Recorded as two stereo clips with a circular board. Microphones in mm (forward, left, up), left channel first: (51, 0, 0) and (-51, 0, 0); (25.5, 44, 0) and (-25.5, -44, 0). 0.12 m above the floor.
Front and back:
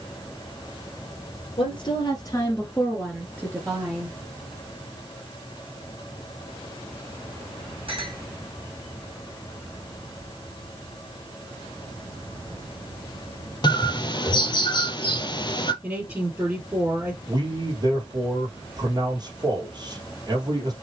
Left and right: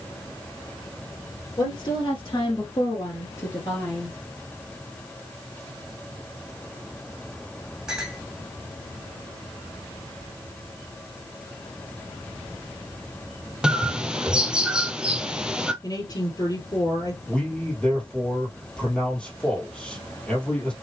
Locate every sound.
1.6 s a woman speaking: 5° left, 2 m; by 4.2 s 125° left, 2.5 m
7.9 s a clink: 155° left, 3 m
13.6 s a bird: 40° right, 0.6 m
15.8 s a woman speaking: 115° left, 3.5 m
17.3 s a man speaking: 140° left, 3 m